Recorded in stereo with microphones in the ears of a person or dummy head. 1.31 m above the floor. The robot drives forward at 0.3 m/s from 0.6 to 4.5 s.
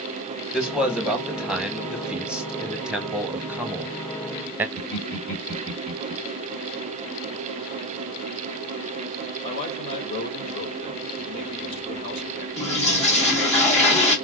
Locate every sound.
0.5 s a man speaking: 5° right (ahead or behind), 1.6 m; by 4.7 s 10° right (ahead or behind), 0.5 m
4.8 s laughter: 15° left (ahead or behind), 1.9 m
9.4 s a man speaking: 30° left (ahead or behind), 1.1 m
12.6 s a toilet flushing: 5° left (ahead or behind), 1.3 m